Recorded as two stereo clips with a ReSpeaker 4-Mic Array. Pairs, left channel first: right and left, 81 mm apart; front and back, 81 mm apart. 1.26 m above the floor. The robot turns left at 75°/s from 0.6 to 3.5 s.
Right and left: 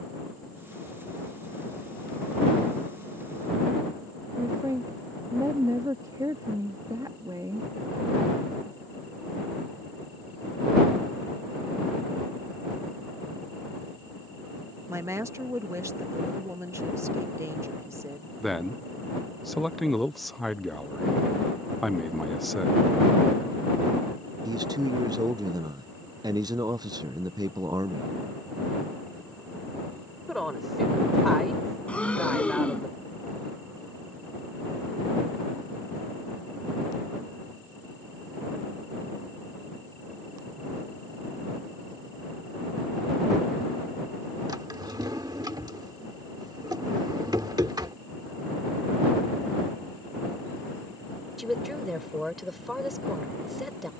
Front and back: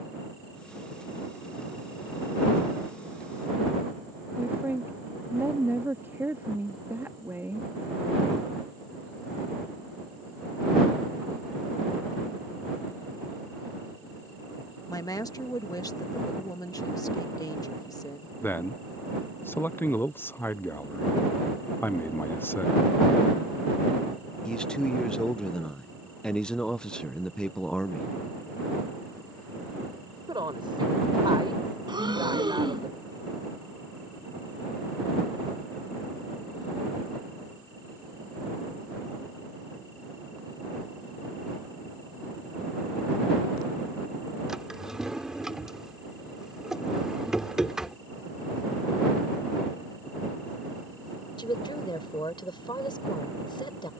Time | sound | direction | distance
4.4 | a woman speaking | 120° left | ?
14.9 | a woman speaking | 40° left | ?
18.4 | a man speaking | straight ahead | ?
24.4 | a man speaking | 80° left | ?
30.3 | a woman speaking | straight behind | ?
31.9 | breathing | 165° right | ?
44.5 | a drawer | 100° left | ?
51.4 | a woman speaking | straight ahead | ?